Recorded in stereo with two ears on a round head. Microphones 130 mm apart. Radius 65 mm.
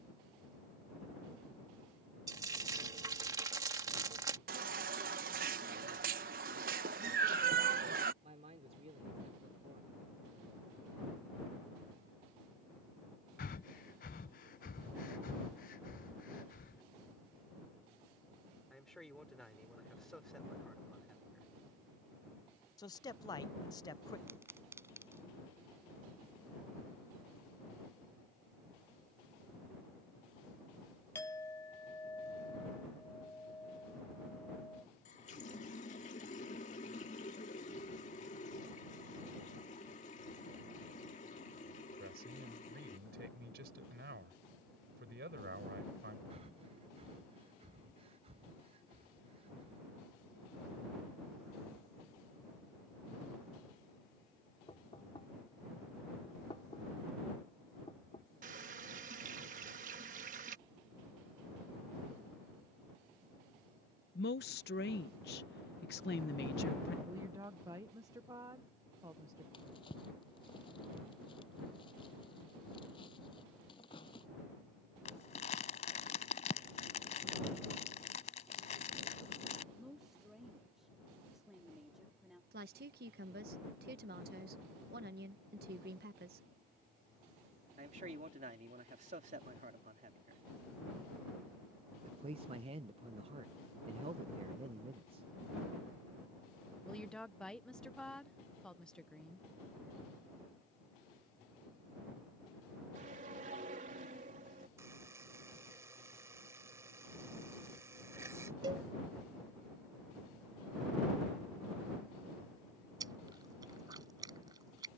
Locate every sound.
2.3 s frying: 25° right (ahead or behind)
4.5 s a baby crying: 65° right (ahead or behind)
8.2 s a man speaking: 45° right (ahead or behind)
13.4 s breathing: 60° left (ahead or behind)
18.7 s a man speaking: 5° left (ahead or behind)
22.8 s a man speaking: 25° left (ahead or behind)
24.3 s a pop: 15° right (ahead or behind)
31.1 s a clink: 15° left (ahead or behind)
35.0 s a running tap: 50° left (ahead or behind)
42.0 s a man speaking: 75° right (ahead or behind)
46.3 s breathing: 40° right (ahead or behind)
54.7 s knocking: 35° left (ahead or behind)
58.4 s a running tap: 55° right (ahead or behind)
64.2 s a woman speaking: 75° left (ahead or behind)
67.1 s a woman speaking: 25° right (ahead or behind)
69.5 s a drawer: 35° left (ahead or behind)
75.0 s crumpling: 50° left (ahead or behind)
79.7 s a woman speaking: 5° right (ahead or behind)
82.5 s a woman speaking: 70° right (ahead or behind)
87.8 s a man speaking: 50° right (ahead or behind)
92.0 s a man speaking: 40° right (ahead or behind)
96.9 s a woman speaking: 5° left (ahead or behind)
103.0 s a whoosh: 55° right (ahead or behind)
104.8 s a buzzer: 20° right (ahead or behind)
108.6 s a cowbell: 30° right (ahead or behind)
113.0 s chewing: 25° right (ahead or behind)